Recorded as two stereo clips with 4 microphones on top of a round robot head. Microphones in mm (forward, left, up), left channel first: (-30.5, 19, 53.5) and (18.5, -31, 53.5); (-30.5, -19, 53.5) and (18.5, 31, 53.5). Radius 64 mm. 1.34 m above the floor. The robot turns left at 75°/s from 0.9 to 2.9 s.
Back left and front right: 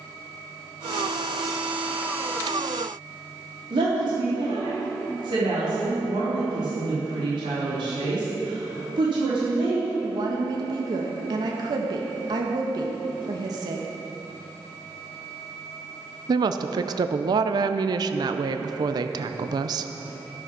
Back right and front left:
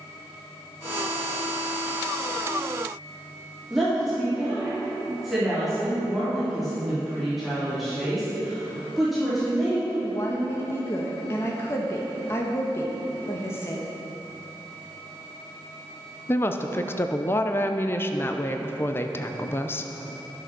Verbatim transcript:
"Lucky to be back," said Allison, warmly kissing the pretty childish face. "But you are to think—" He wanted me to be good, and I could be. I would be, for his sake. They must have fixed up a lot of ammunition that way before they tackled us.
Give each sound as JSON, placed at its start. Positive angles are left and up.
{"t": 3.7, "sound": "a woman speaking", "azimuth_deg": -45, "distance_m": 4.0}
{"t": 10.0, "sound": "a woman speaking", "azimuth_deg": -75, "distance_m": 1.2}
{"t": 16.3, "sound": "a woman speaking", "azimuth_deg": -75, "distance_m": 0.5}